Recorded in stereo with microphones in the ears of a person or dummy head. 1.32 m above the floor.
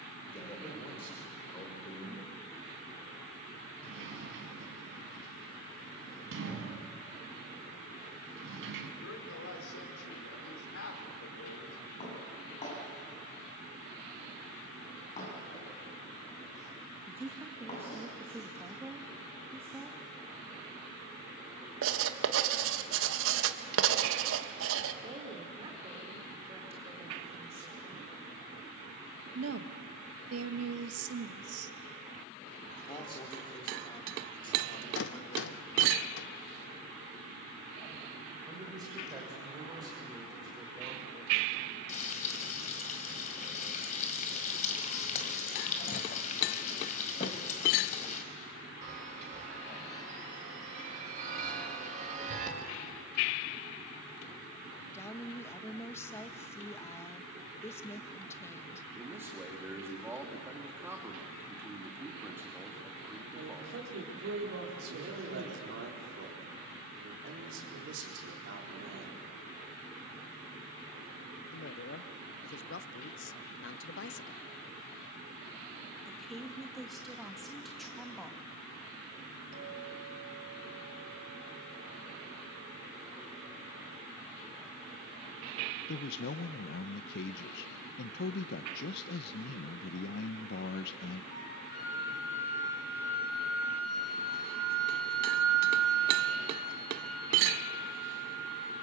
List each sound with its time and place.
0.3 s a man speaking: 25° left (ahead or behind), 4 m
3.8 s a sliding door: 70° right (ahead or behind), 3.5 m
9.0 s a man speaking: 85° left, 3.5 m
12.0 s dishes clattering: 40° left (ahead or behind), 7.5 m
17.1 s a woman speaking: 10° right (ahead or behind), 2 m
21.8 s writing: 75° right (ahead or behind), 1.3 m
25.0 s a woman speaking: 30° right (ahead or behind), 4 m
29.4 s a woman speaking: 85° right, 1.5 m
32.9 s a man speaking: 25° left (ahead or behind), 3 m
34.6 s a rattle: 70° left (ahead or behind), 0.7 m
38.5 s a man speaking: 20° right (ahead or behind), 6 m
41.9 s frying: 45° left (ahead or behind), 2.0 m
48.8 s a chime: 40° right (ahead or behind), 5 m
54.9 s a woman speaking: 15° left (ahead or behind), 1.4 m
58.9 s a man speaking: 10° right (ahead or behind), 2.5 m
63.4 s a man speaking: 80° right, 4 m
64.8 s a man speaking: 65° right (ahead or behind), 4 m
71.5 s a woman speaking: 60° left (ahead or behind), 0.8 m
76.0 s a woman speaking: centre (ahead or behind), 1.9 m
79.5 s a guitar: 65° right (ahead or behind), 4 m
85.9 s a man speaking: 65° left (ahead or behind), 0.8 m
91.3 s a flute: 45° left (ahead or behind), 10 m